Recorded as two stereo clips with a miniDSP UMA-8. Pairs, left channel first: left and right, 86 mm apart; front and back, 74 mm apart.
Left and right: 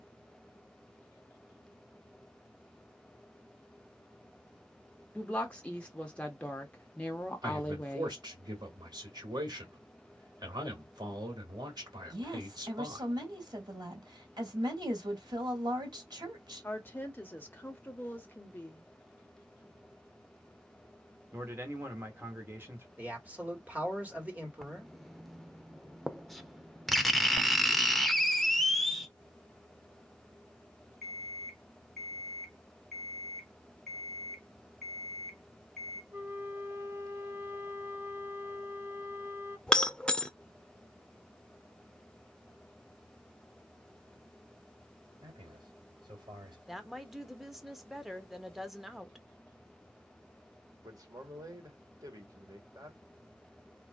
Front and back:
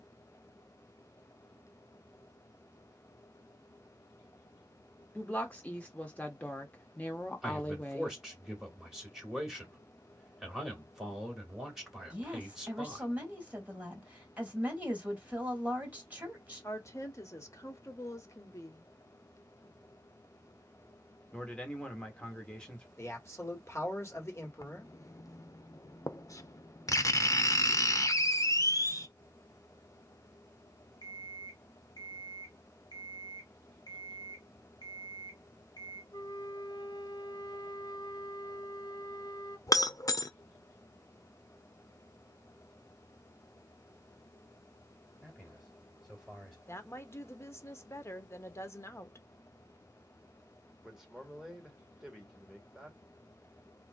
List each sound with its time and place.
5.2 s a woman speaking: 40° left, 0.8 m
7.4 s a man speaking: 100° right, 2.5 m
12.1 s a woman speaking: 110° right, 2 m
16.6 s a woman speaking: 30° left, 1.2 m
21.3 s a man speaking: 65° right, 1.4 m
23.0 s a man speaking: 25° right, 1.8 m
24.6 s writing: straight ahead, 0.6 m
31.0 s an alarm clock: 10° left, 1.7 m
36.1 s a flute: 25° right, 1.1 m
39.7 s breaking glass: 15° left, 0.5 m
45.2 s a man speaking: 95° right, 2.5 m
46.7 s a woman speaking: 5° right, 0.8 m
50.8 s a man speaking: 100° right, 1.6 m